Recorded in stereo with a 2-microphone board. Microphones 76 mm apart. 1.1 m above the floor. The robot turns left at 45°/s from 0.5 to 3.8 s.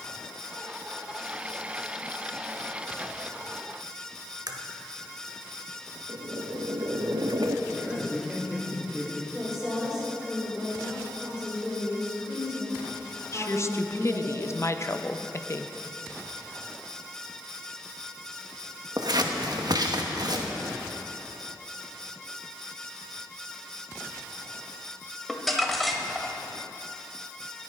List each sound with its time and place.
4.5 s a crack: 55° right (ahead or behind), 1.2 m
6.1 s boiling: 65° right (ahead or behind), 0.8 m
7.7 s a man speaking: centre (ahead or behind), 2 m
9.3 s a woman speaking: 5° left (ahead or behind), 4 m
13.3 s a woman speaking: 35° left (ahead or behind), 0.7 m
19.0 s scissors: 60° right (ahead or behind), 1.1 m
25.3 s crumpling: centre (ahead or behind), 1.1 m